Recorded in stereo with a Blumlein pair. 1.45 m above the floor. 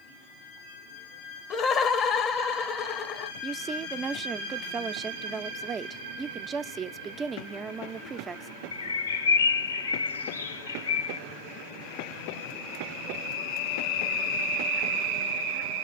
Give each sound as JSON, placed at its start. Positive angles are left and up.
{"t": 1.5, "sound": "laughter", "azimuth_deg": 25, "distance_m": 0.7}
{"t": 3.4, "sound": "a woman speaking", "azimuth_deg": -20, "distance_m": 0.6}
{"t": 8.7, "sound": "a bird", "azimuth_deg": 70, "distance_m": 0.6}